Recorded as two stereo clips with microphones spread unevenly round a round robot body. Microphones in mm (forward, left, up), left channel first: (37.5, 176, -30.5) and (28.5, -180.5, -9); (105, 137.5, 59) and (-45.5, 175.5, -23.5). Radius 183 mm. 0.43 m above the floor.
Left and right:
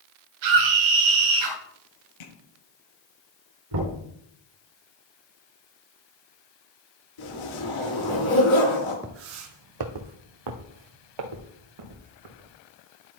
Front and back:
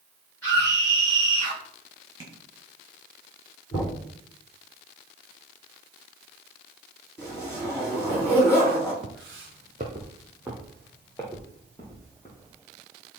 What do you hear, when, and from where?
0.4 s a scream: 110° right, 2.5 m
2.2 s tapping: 95° left, 5.5 m
3.7 s knocking: 70° right, 3.5 m
7.2 s a zipper: 70° left, 4.5 m
9.0 s footsteps: 150° right, 0.9 m; by 12.5 s 80° right, 3 m